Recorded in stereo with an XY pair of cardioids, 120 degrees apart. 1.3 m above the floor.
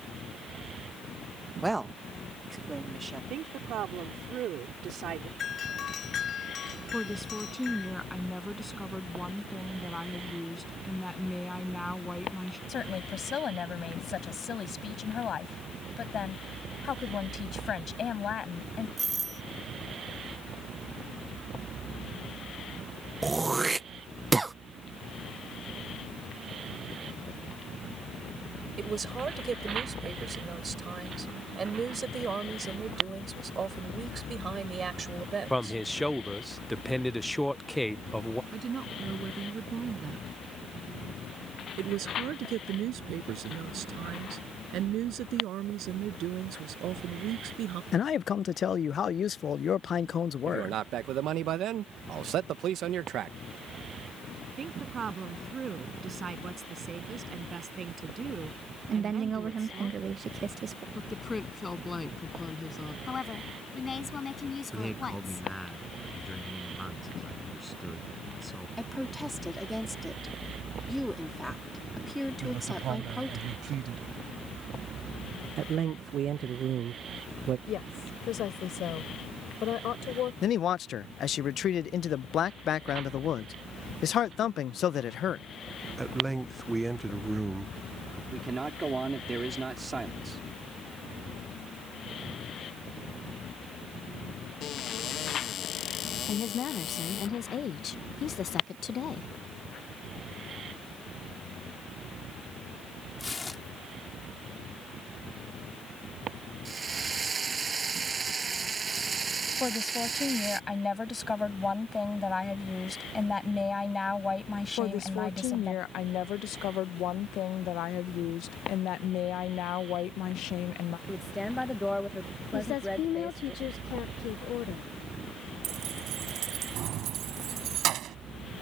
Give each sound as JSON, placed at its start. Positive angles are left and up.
{"t": 1.6, "sound": "a woman speaking", "azimuth_deg": -15}
{"t": 3.3, "sound": "a woman speaking", "azimuth_deg": -65}
{"t": 5.4, "sound": "a doorbell", "azimuth_deg": 40}
{"t": 6.9, "sound": "a woman speaking", "azimuth_deg": 0}
{"t": 12.7, "sound": "a woman speaking", "azimuth_deg": 40}
{"t": 19.0, "sound": "a doorbell", "azimuth_deg": -25}
{"t": 23.2, "sound": "throat clearing", "azimuth_deg": -20}
{"t": 28.8, "sound": "a woman speaking", "azimuth_deg": -35}
{"t": 35.5, "sound": "a man speaking", "azimuth_deg": 5}
{"t": 38.5, "sound": "a woman speaking", "azimuth_deg": -35}
{"t": 41.8, "sound": "a woman speaking", "azimuth_deg": -65}
{"t": 47.9, "sound": "a man speaking", "azimuth_deg": 40}
{"t": 50.5, "sound": "a man speaking", "azimuth_deg": -65}
{"t": 54.6, "sound": "a woman speaking", "azimuth_deg": -40}
{"t": 58.9, "sound": "a woman speaking", "azimuth_deg": -45}
{"t": 61.0, "sound": "a woman speaking", "azimuth_deg": 20}
{"t": 63.1, "sound": "a woman speaking", "azimuth_deg": 30}
{"t": 64.7, "sound": "a man speaking", "azimuth_deg": -5}
{"t": 68.8, "sound": "a woman speaking", "azimuth_deg": 0}
{"t": 72.4, "sound": "a man speaking", "azimuth_deg": -60}
{"t": 75.6, "sound": "a man speaking", "azimuth_deg": -55}
{"t": 77.7, "sound": "a woman speaking", "azimuth_deg": 60}
{"t": 80.4, "sound": "a man speaking", "azimuth_deg": 55}
{"t": 86.0, "sound": "a man speaking", "azimuth_deg": -15}
{"t": 88.3, "sound": "a man speaking", "azimuth_deg": -25}
{"t": 94.6, "sound": "a cupboard door", "azimuth_deg": 60}
{"t": 96.3, "sound": "a woman speaking", "azimuth_deg": 45}
{"t": 103.2, "sound": "tearing paper", "azimuth_deg": 20}
{"t": 106.7, "sound": "a drill", "azimuth_deg": -30}
{"t": 109.6, "sound": "a woman speaking", "azimuth_deg": 15}
{"t": 114.8, "sound": "a woman speaking", "azimuth_deg": 70}
{"t": 121.1, "sound": "a woman speaking", "azimuth_deg": 5}
{"t": 122.5, "sound": "a woman speaking", "azimuth_deg": 70}
{"t": 125.6, "sound": "keys jangling", "azimuth_deg": -65}